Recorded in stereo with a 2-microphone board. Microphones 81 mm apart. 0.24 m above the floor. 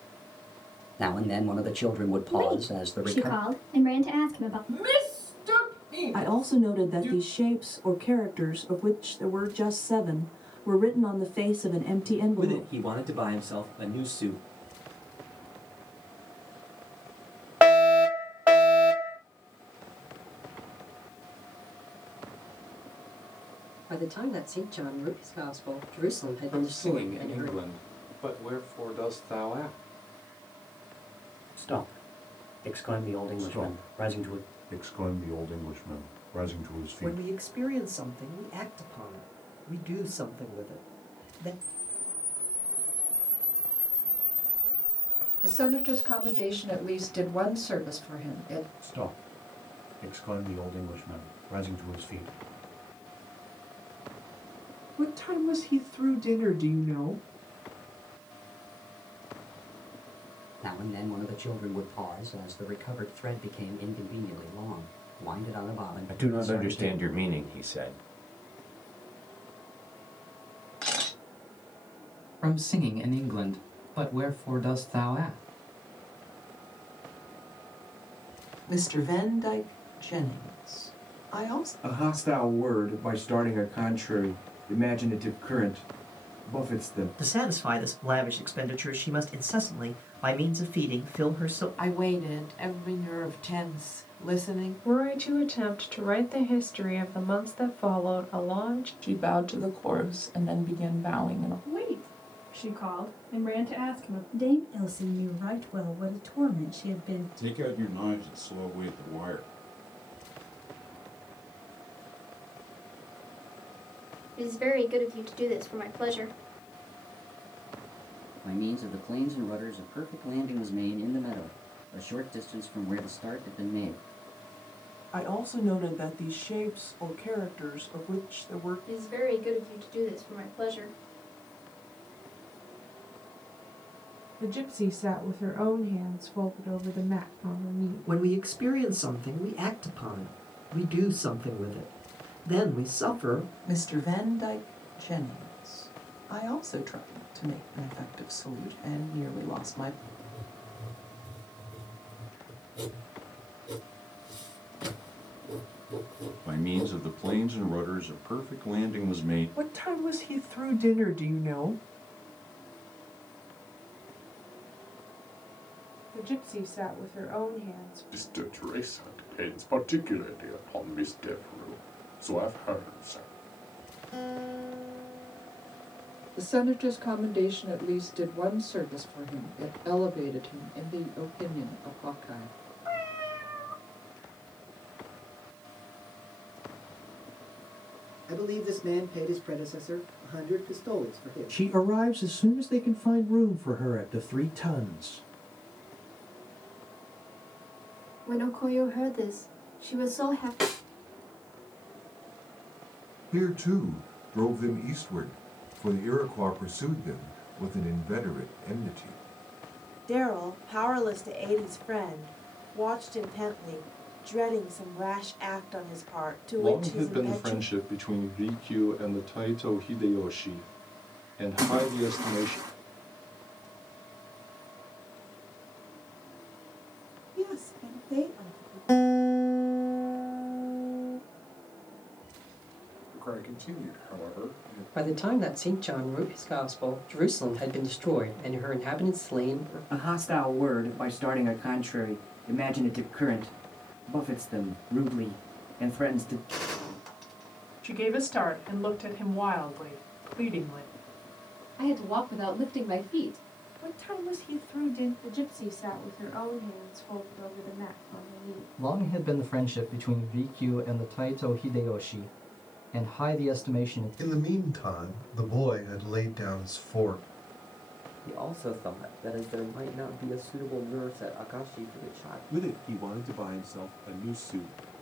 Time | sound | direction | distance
1.0 | a man speaking | 5° left (ahead or behind) | 1.0 m
2.3 | a woman speaking | 45° right (ahead or behind) | 3 m
4.7 | a shout | 50° right (ahead or behind) | 2.5 m
6.1 | a woman speaking | 25° right (ahead or behind) | 2 m
12.4 | a man speaking | 30° right (ahead or behind) | 2.5 m
17.6 | a fire alarm | 15° right (ahead or behind) | 2 m
23.9 | a man speaking | 35° right (ahead or behind) | 3 m
26.5 | a man speaking | 5° left (ahead or behind) | 1.4 m
31.6 | a man speaking | 25° left (ahead or behind) | 1.0 m
33.4 | a man speaking | 30° right (ahead or behind) | 1.8 m
37.0 | a man speaking | 25° right (ahead or behind) | 1.1 m
41.6 | a camera shutter | 35° left (ahead or behind) | 1.1 m
45.4 | a woman speaking | 5° left (ahead or behind) | 1.6 m
48.8 | a man speaking | 25° right (ahead or behind) | 1.5 m
55.0 | a woman speaking | 45° right (ahead or behind) | 2.5 m
60.6 | a man speaking | 35° left (ahead or behind) | 1.5 m
66.1 | a man speaking | 25° right (ahead or behind) | 1.0 m
70.8 | a camera shutter | 10° left (ahead or behind) | 1.6 m
72.4 | a man speaking | 25° right (ahead or behind) | 2 m
78.7 | a woman speaking | 45° left (ahead or behind) | 1.6 m
81.8 | a man speaking | 5° right (ahead or behind) | 1.7 m
87.2 | a man speaking | 25° right (ahead or behind) | 1.1 m
91.8 | a woman speaking | 15° left (ahead or behind) | 1.4 m
94.8 | a woman speaking | 15° left (ahead or behind) | 1.0 m
99.0 | a woman speaking | 15° left (ahead or behind) | 1.1 m
101.7 | a woman speaking | 25° right (ahead or behind) | 1.7 m
104.3 | a woman speaking | 40° right (ahead or behind) | 2.5 m
107.4 | a man speaking | 55° right (ahead or behind) | 2.5 m
114.4 | a woman speaking | 10° right (ahead or behind) | 1.0 m
118.4 | a man speaking | 35° right (ahead or behind) | 1.9 m
125.1 | a woman speaking | 20° left (ahead or behind) | 1.1 m
128.9 | a woman speaking | 5° left (ahead or behind) | 1.8 m
134.4 | a woman speaking | 30° right (ahead or behind) | 1.6 m
138.1 | a man speaking | 25° right (ahead or behind) | 3 m
143.6 | a woman speaking | 45° left (ahead or behind) | 1.5 m
150.0 | writing | 45° right (ahead or behind) | 2.5 m
156.4 | a man speaking | 20° right (ahead or behind) | 1.2 m
159.6 | a woman speaking | 25° right (ahead or behind) | 1.0 m
166.1 | a woman speaking | 20° left (ahead or behind) | 1.6 m
168.1 | a man speaking | 30° left (ahead or behind) | 1.1 m
174.1 | a guitar | 30° right (ahead or behind) | 3 m
176.4 | a woman speaking | 35° right (ahead or behind) | 2.5 m
182.8 | a cat meowing | 30° right (ahead or behind) | 1.6 m
188.3 | a man speaking | 30° right (ahead or behind) | 2.5 m
191.5 | a man speaking | 25° right (ahead or behind) | 2 m
198.3 | a woman speaking | 25° left (ahead or behind) | 1.3 m
200.6 | a snare drum | centre (ahead or behind) | 1.5 m
203.3 | a man speaking | 30° right (ahead or behind) | 1.7 m
210.1 | a woman speaking | centre (ahead or behind) | 1.0 m
216.6 | a man speaking | 5° right (ahead or behind) | 1.5 m
221.6 | a splash | 40° right (ahead or behind) | 1.2 m
227.4 | a woman speaking | centre (ahead or behind) | 1.3 m
228.9 | a guitar | 35° left (ahead or behind) | 0.9 m
233.1 | a man speaking | 20° left (ahead or behind) | 1.2 m
234.9 | a man speaking | 10° left (ahead or behind) | 1.1 m
239.9 | a man speaking | 10° right (ahead or behind) | 1.3 m
246.5 | a gunshot | centre (ahead or behind) | 1.6 m
247.8 | a woman speaking | 10° left (ahead or behind) | 1.3 m
251.8 | a woman speaking | 35° right (ahead or behind) | 3 m
253.8 | a woman speaking | 25° left (ahead or behind) | 1.0 m
255.2 | a woman speaking | 45° left (ahead or behind) | 1.8 m
258.8 | a man speaking | 20° left (ahead or behind) | 1.7 m
264.2 | a man speaking | 50° left (ahead or behind) | 1.7 m
268.2 | a man speaking | 25° right (ahead or behind) | 1.0 m
272.5 | a man speaking | 35° right (ahead or behind) | 2 m